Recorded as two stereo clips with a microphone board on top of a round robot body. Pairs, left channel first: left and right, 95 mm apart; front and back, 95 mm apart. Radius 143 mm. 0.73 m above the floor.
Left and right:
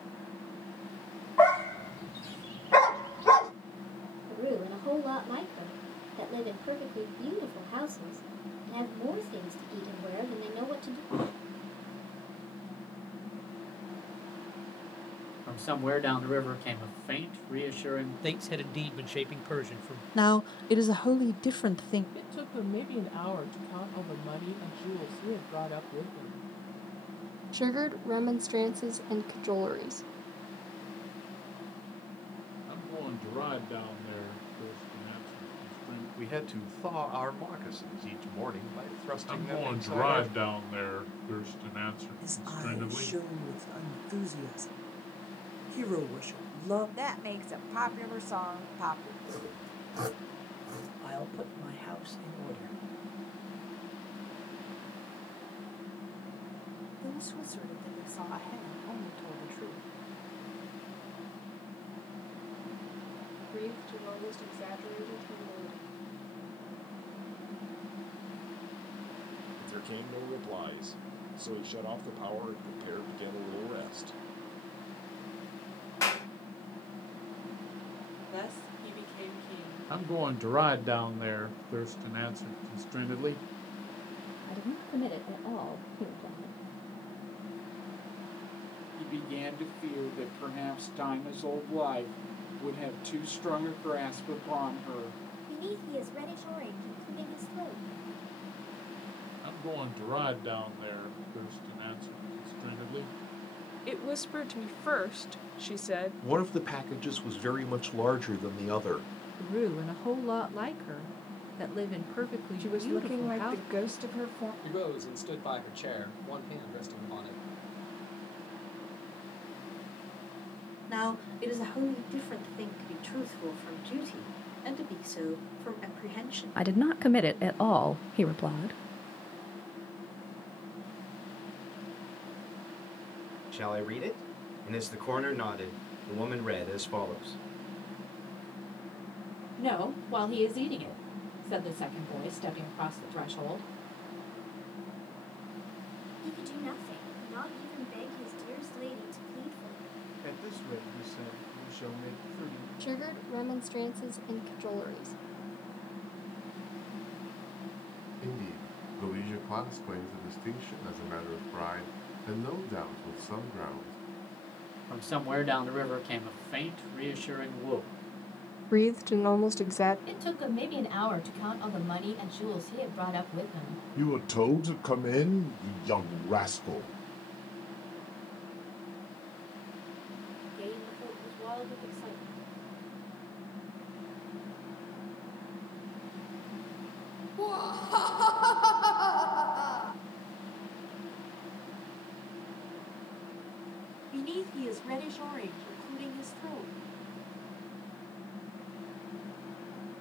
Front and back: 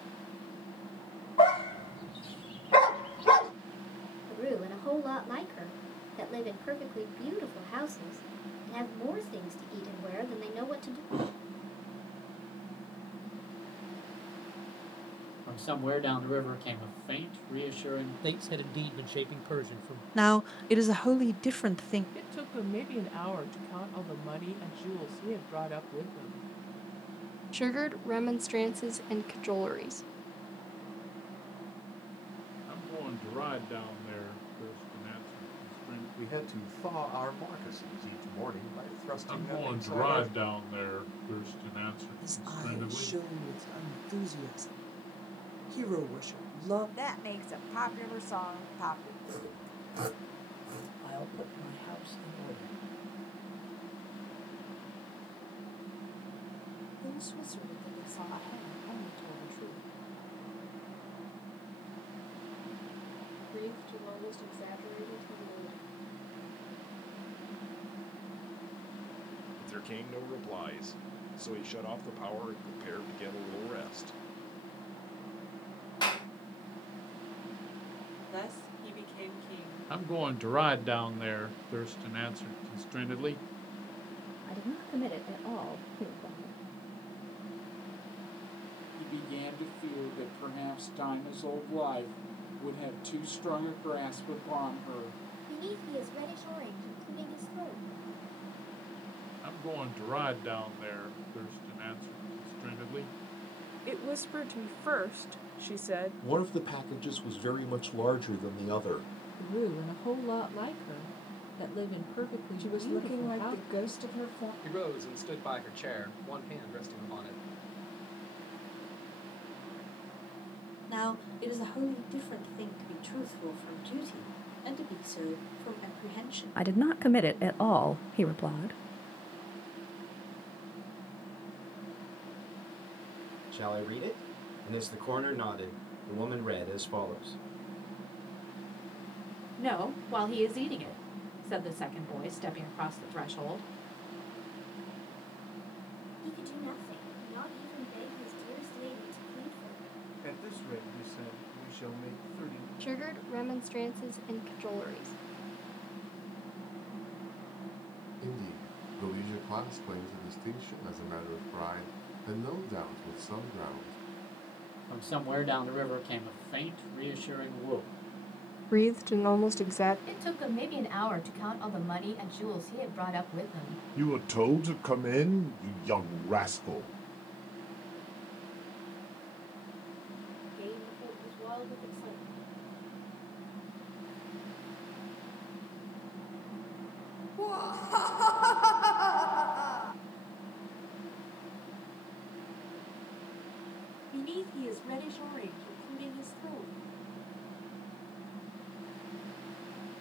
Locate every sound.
1.4 s a dog barking: 20° left, 0.6 m; by 3.5 s 30° left, 1.7 m
4.3 s a woman speaking: 85° right, 1.4 m
11.1 s a thud: 165° left, 1.4 m
15.5 s a man speaking: 20° left, 1.8 m
18.2 s a man speaking: straight behind, 0.6 m
20.1 s a woman speaking: 85° left, 0.5 m
22.1 s a woman speaking: 90° left, 0.6 m
27.5 s a woman speaking: 90° right, 0.6 m
32.7 s a man speaking: 70° left, 0.9 m
36.2 s a man speaking: 15° right, 1.1 m
39.3 s a man speaking: 15° left, 2 m
42.2 s a woman speaking: 145° right, 0.9 m
47.0 s a woman speaking: 45° right, 0.7 m
49.2 s sawing: 145° right, 0.5 m
51.0 s a man speaking: 5° left, 1.7 m
57.0 s a woman speaking: 20° left, 1.5 m
63.5 s a woman speaking: 10° left, 2 m
69.6 s a man speaking: 80° right, 0.8 m
76.0 s a clap: 35° left, 1.5 m
78.3 s a woman speaking: 50° left, 2.0 m
79.9 s a man speaking: 100° right, 0.8 m
84.5 s a woman speaking: 75° left, 0.8 m
89.0 s a woman speaking: 15° left, 1.8 m
95.5 s a woman speaking: 155° right, 1.3 m
99.4 s a man speaking: 110° right, 0.9 m
103.9 s a woman speaking: 165° left, 0.6 m
106.2 s a man speaking: 10° left, 1.0 m
109.4 s a woman speaking: 5° left, 0.7 m
112.6 s a woman speaking: 15° right, 0.8 m
114.6 s a man speaking: 75° left, 1.4 m
120.9 s a woman speaking: 15° left, 2 m
126.6 s a woman speaking: 35° left, 0.6 m
133.5 s a man speaking: 175° right, 1.5 m
139.6 s a woman speaking: 90° left, 1.2 m
146.2 s a woman speaking: 5° left, 2.5 m
150.2 s a man speaking: 55° left, 1.3 m
152.8 s a woman speaking: 75° left, 0.8 m
158.2 s a man speaking: 160° left, 1.5 m
164.9 s a man speaking: 5° left, 1.7 m
168.7 s a woman speaking: 45° left, 0.6 m
170.1 s a woman speaking: 70° left, 2 m
174.0 s a man speaking: 115° left, 0.7 m
180.5 s a woman speaking: 5° right, 1.7 m
187.4 s laughter: 55° left, 0.8 m
194.1 s a woman speaking: 10° left, 2.5 m